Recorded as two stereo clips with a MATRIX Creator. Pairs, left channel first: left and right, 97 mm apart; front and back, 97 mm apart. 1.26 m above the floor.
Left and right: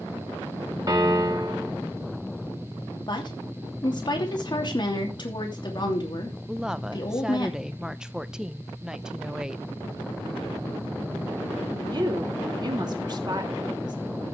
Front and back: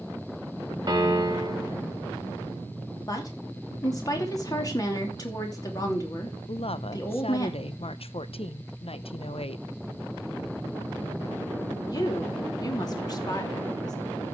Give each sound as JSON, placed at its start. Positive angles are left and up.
{"t": 0.9, "sound": "a piano", "azimuth_deg": -135, "distance_m": 2.5}
{"t": 3.1, "sound": "a woman speaking", "azimuth_deg": 50, "distance_m": 3.0}
{"t": 6.5, "sound": "a woman speaking", "azimuth_deg": -5, "distance_m": 0.7}
{"t": 11.9, "sound": "a woman speaking", "azimuth_deg": -45, "distance_m": 2.0}